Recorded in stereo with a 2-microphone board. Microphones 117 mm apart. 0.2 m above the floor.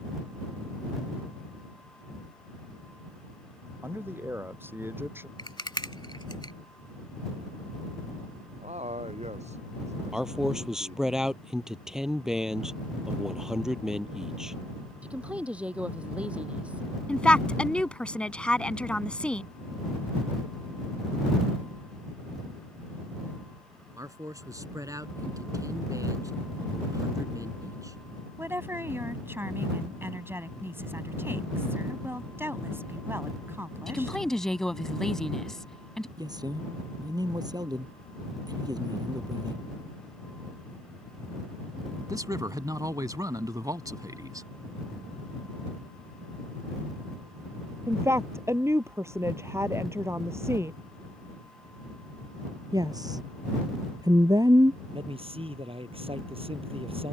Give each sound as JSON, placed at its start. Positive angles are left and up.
{"t": 3.8, "sound": "a man speaking", "side_deg": -20}
{"t": 5.4, "sound": "a rattle", "side_deg": 40}
{"t": 8.6, "sound": "a man speaking", "side_deg": -75}
{"t": 10.1, "sound": "a man speaking", "side_deg": -5}
{"t": 15.0, "sound": "a woman speaking", "side_deg": -10}
{"t": 17.1, "sound": "a woman speaking", "side_deg": 10}
{"t": 24.0, "sound": "a man speaking", "side_deg": -30}
{"t": 28.4, "sound": "a woman speaking", "side_deg": -20}
{"t": 33.9, "sound": "a woman speaking", "side_deg": 5}
{"t": 36.2, "sound": "a man speaking", "side_deg": -35}
{"t": 42.1, "sound": "a man speaking", "side_deg": -35}
{"t": 47.9, "sound": "a woman speaking", "side_deg": -25}
{"t": 52.7, "sound": "a woman speaking", "side_deg": -35}
{"t": 54.9, "sound": "a man speaking", "side_deg": -55}